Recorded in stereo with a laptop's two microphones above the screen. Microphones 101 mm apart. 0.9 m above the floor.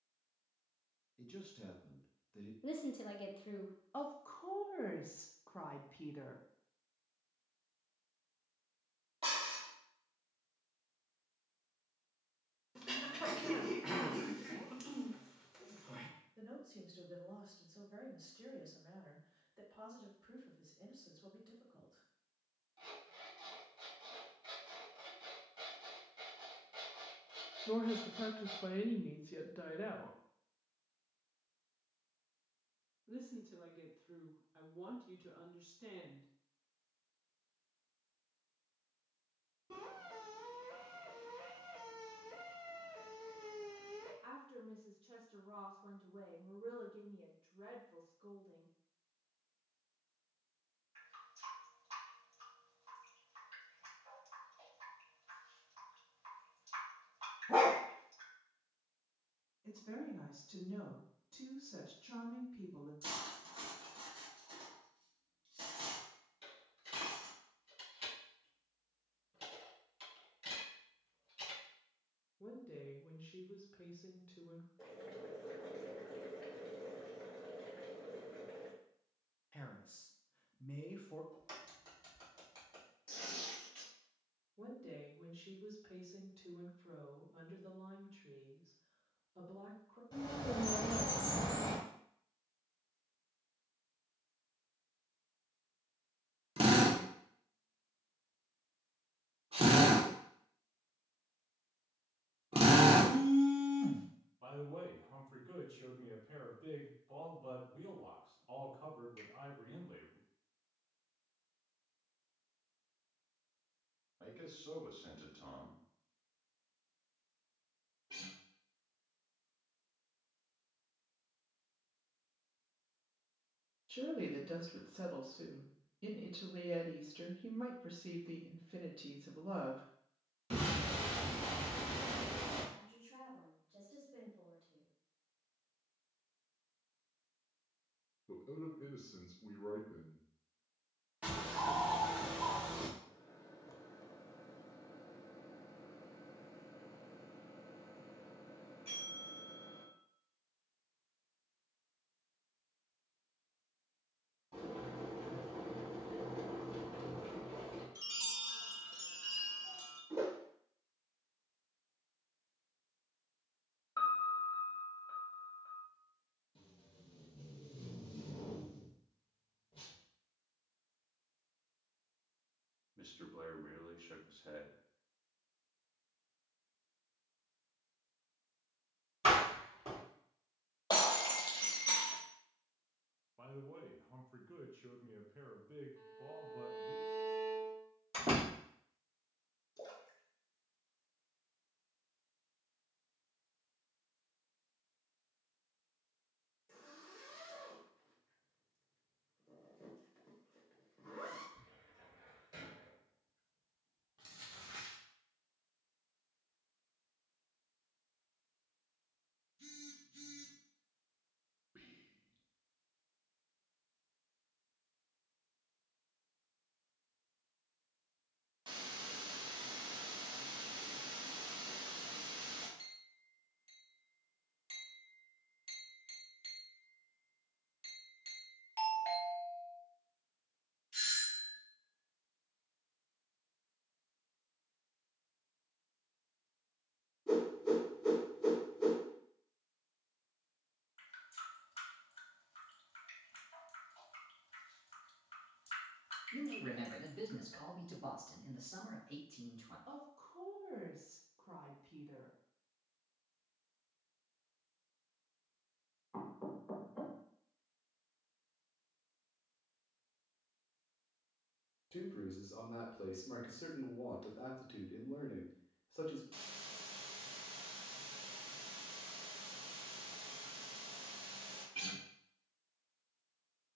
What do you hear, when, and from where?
1.2 s a man speaking: 10° left (ahead or behind), 0.7 m
2.6 s a woman speaking: 55° left (ahead or behind), 0.6 m
3.9 s a woman speaking: 20° left (ahead or behind), 0.6 m
9.2 s dishes clattering: 70° right (ahead or behind), 1.3 m
12.8 s throat clearing: 5° right (ahead or behind), 0.6 m
16.4 s a woman speaking: 40° right (ahead or behind), 1.8 m
22.8 s an alarm clock: 45° right (ahead or behind), 2.0 m
27.7 s a woman speaking: 15° left (ahead or behind), 0.5 m
33.1 s a woman speaking: 20° right (ahead or behind), 1.9 m
39.7 s a squeak: 45° right (ahead or behind), 1.4 m
44.2 s a woman speaking: 60° right (ahead or behind), 1.6 m
51.0 s a running tap: 85° right, 1.4 m
57.5 s a dog barking: 20° right (ahead or behind), 1.4 m
59.6 s a woman speaking: 60° right (ahead or behind), 2.0 m
63.0 s cutlery clinking: 55° right (ahead or behind), 0.9 m
66.4 s a dropped coin: 70° right (ahead or behind), 2.0 m
72.4 s a woman speaking: 15° left (ahead or behind), 0.8 m
74.8 s boiling: centre (ahead or behind), 1.2 m
79.5 s a man speaking: 15° left (ahead or behind), 0.6 m
81.3 s a crack: 45° right (ahead or behind), 2.0 m
83.1 s tearing paper: 10° left (ahead or behind), 1.0 m
84.6 s a woman speaking: 75° right (ahead or behind), 1.7 m
90.1 s a bird: 45° left (ahead or behind), 1.0 m
96.6 s a drill: 65° right (ahead or behind), 0.7 m
102.9 s a phone buzzing: 10° left (ahead or behind), 1.1 m
104.4 s a man speaking: 80° right, 1.9 m
109.2 s a finger snap: 70° right (ahead or behind), 1.9 m
114.2 s a man speaking: 35° right (ahead or behind), 2 m
118.1 s a guitar: 40° right (ahead or behind), 1.0 m
123.9 s a woman speaking: 55° right (ahead or behind), 1.4 m
130.5 s an explosion: 65° right (ahead or behind), 1.6 m
132.7 s a woman speaking: 65° right (ahead or behind), 1.3 m
138.3 s a man speaking: 30° left (ahead or behind), 0.8 m
141.2 s a bird: 10° right (ahead or behind), 1.1 m
143.0 s a microwave: 30° left (ahead or behind), 0.6 m
148.8 s a bell: 75° right (ahead or behind), 1.4 m
154.5 s boiling: 70° right (ahead or behind), 2 m
157.9 s a chime: 35° right (ahead or behind), 0.8 m
160.1 s a whoosh: 25° right (ahead or behind), 0.6 m
164.0 s a piano: 35° left (ahead or behind), 0.8 m
166.6 s tape being pulled: 55° left (ahead or behind), 0.8 m
173.0 s a man speaking: 40° right (ahead or behind), 1.0 m
179.2 s a door slam: 80° right, 1.8 m
180.9 s breaking glass: 40° left (ahead or behind), 1.1 m
183.4 s a man speaking: 20° right (ahead or behind), 0.6 m
186.0 s a violin: 25° right (ahead or behind), 0.7 m
188.1 s a door slam: 65° right (ahead or behind), 1.3 m
189.8 s a splash: 35° left (ahead or behind), 0.6 m
196.7 s a zipper: 10° left (ahead or behind), 1.0 m
201.5 s a cupboard door: 40° right (ahead or behind), 2 m
204.2 s crumpling: 50° right (ahead or behind), 0.8 m
209.6 s a phone buzzing: 65° right (ahead or behind), 1.2 m
211.8 s whispering: 15° right (ahead or behind), 0.6 m
218.7 s a hiss: 45° right (ahead or behind), 0.7 m
222.8 s a clink: 60° right (ahead or behind), 0.7 m
228.8 s a doorbell: 20° left (ahead or behind), 0.7 m
230.9 s a doorbell: 5° left (ahead or behind), 1.2 m
237.3 s a whoosh: 5° left (ahead or behind), 1.5 m
241.0 s a running tap: 65° left (ahead or behind), 1.1 m
246.3 s a man speaking: 65° right (ahead or behind), 2 m
249.9 s a woman speaking: 70° right (ahead or behind), 0.8 m
256.1 s knocking: 5° left (ahead or behind), 1.4 m
261.9 s a man speaking: 70° left (ahead or behind), 0.9 m
266.3 s a hiss: 60° right (ahead or behind), 0.6 m
271.8 s a guitar: 70° right (ahead or behind), 1.2 m